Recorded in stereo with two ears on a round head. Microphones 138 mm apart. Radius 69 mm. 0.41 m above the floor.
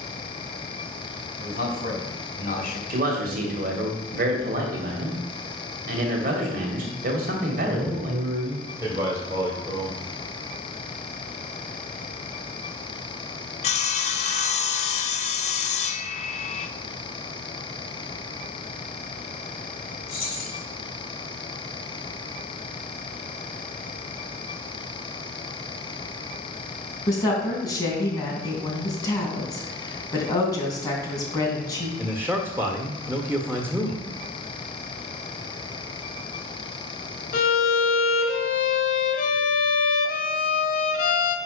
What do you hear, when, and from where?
1.4 s a man speaking: 55° left (ahead or behind), 4 m; by 2.8 s 50° left (ahead or behind), 2.5 m
2.9 s a man speaking: 55° right (ahead or behind), 2 m
7.7 s a man speaking: 15° right (ahead or behind), 2 m
13.6 s sawing: 45° left (ahead or behind), 0.7 m
20.1 s keys jangling: 65° left (ahead or behind), 3.5 m
27.1 s a woman speaking: 25° left (ahead or behind), 3 m
32.0 s a man speaking: 15° right (ahead or behind), 1.5 m
37.3 s a violin: 55° left (ahead or behind), 1.7 m